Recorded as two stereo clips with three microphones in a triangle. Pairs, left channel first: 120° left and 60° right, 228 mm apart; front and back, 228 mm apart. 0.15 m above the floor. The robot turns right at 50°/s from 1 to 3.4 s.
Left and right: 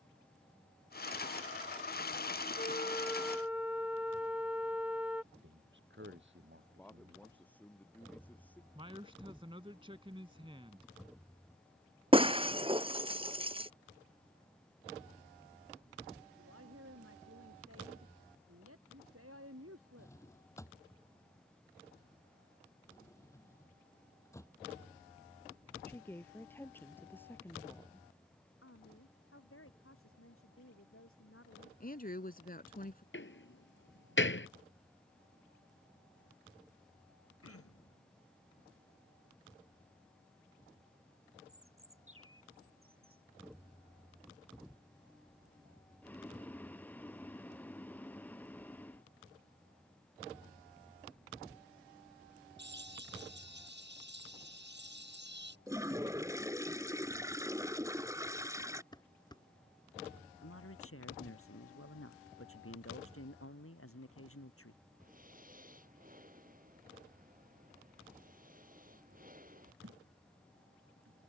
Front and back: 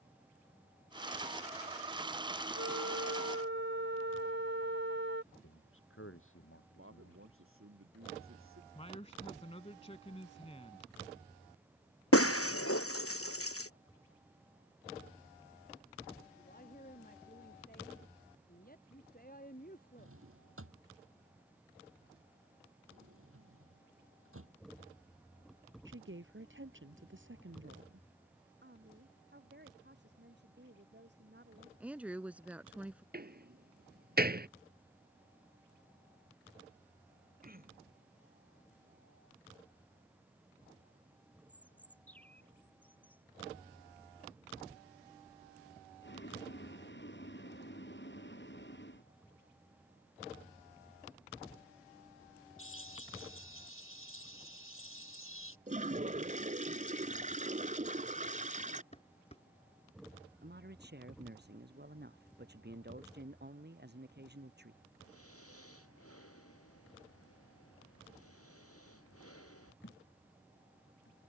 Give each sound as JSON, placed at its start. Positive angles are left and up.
{"t": 2.6, "sound": "a flute", "azimuth_deg": 175}
{"t": 5.3, "sound": "a man speaking", "azimuth_deg": -25}
{"t": 6.8, "sound": "a man speaking", "azimuth_deg": -155}
{"t": 8.8, "sound": "a man speaking", "azimuth_deg": -25}
{"t": 12.1, "sound": "breaking glass", "azimuth_deg": 5}
{"t": 16.4, "sound": "a woman speaking", "azimuth_deg": -50}
{"t": 20.0, "sound": "a drawer", "azimuth_deg": -165}
{"t": 25.9, "sound": "a woman speaking", "azimuth_deg": -160}
{"t": 28.6, "sound": "a woman speaking", "azimuth_deg": 140}
{"t": 31.8, "sound": "a woman speaking", "azimuth_deg": 100}
{"t": 33.1, "sound": "a door slam", "azimuth_deg": 140}
{"t": 37.4, "sound": "throat clearing", "azimuth_deg": 130}
{"t": 41.5, "sound": "a bird", "azimuth_deg": -85}
{"t": 46.0, "sound": "boiling", "azimuth_deg": 35}
{"t": 52.6, "sound": "a drill", "azimuth_deg": -20}
{"t": 55.7, "sound": "a toilet flushing", "azimuth_deg": -135}
{"t": 58.9, "sound": "dishes clattering", "azimuth_deg": 50}
{"t": 60.4, "sound": "a man speaking", "azimuth_deg": 140}
{"t": 65.0, "sound": "breathing", "azimuth_deg": -5}
{"t": 69.8, "sound": "a thud", "azimuth_deg": -35}